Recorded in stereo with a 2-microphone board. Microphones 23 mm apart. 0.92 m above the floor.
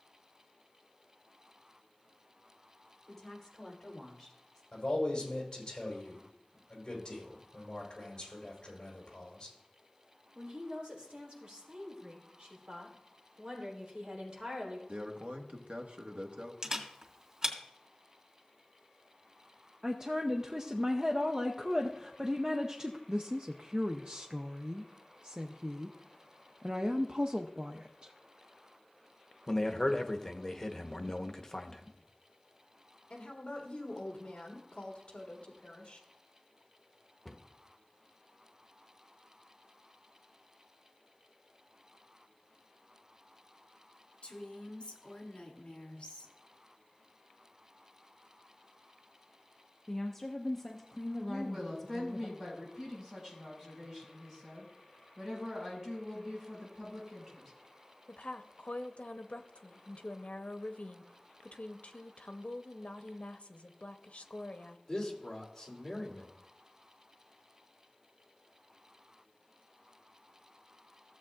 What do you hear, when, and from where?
3.1 s a woman speaking: 5° left (ahead or behind), 3 m
4.7 s a man speaking: 30° left (ahead or behind), 4.5 m
10.3 s a woman speaking: 50° right (ahead or behind), 3.5 m
14.9 s a man speaking: 75° right (ahead or behind), 1.3 m
16.6 s a camera shutter: 30° right (ahead or behind), 1.9 m
19.8 s a woman speaking: 30° right (ahead or behind), 0.6 m
23.1 s a woman speaking: 45° right (ahead or behind), 0.5 m
29.5 s a man speaking: 25° left (ahead or behind), 0.9 m
33.1 s a woman speaking: 45° left (ahead or behind), 1.7 m
37.2 s a cupboard door: 10° right (ahead or behind), 0.9 m
44.2 s a woman speaking: 50° left (ahead or behind), 3 m
49.9 s a woman speaking: 10° left (ahead or behind), 0.8 m
51.3 s a woman speaking: 20° right (ahead or behind), 5.5 m
58.1 s a woman speaking: 70° left (ahead or behind), 0.8 m
64.9 s a man speaking: 20° left (ahead or behind), 2.5 m